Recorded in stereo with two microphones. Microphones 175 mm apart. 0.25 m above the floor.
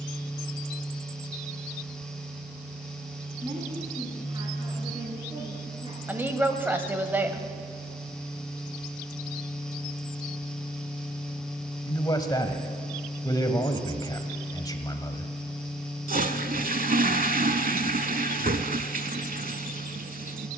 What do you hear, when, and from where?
3.4 s a woman speaking: 20° right (ahead or behind), 1.7 m; by 6.0 s 25° right (ahead or behind), 3.5 m
6.1 s a woman speaking: 10° right (ahead or behind), 1.0 m
11.9 s a man speaking: 20° left (ahead or behind), 1.1 m
16.1 s a toilet flushing: 55° right (ahead or behind), 0.7 m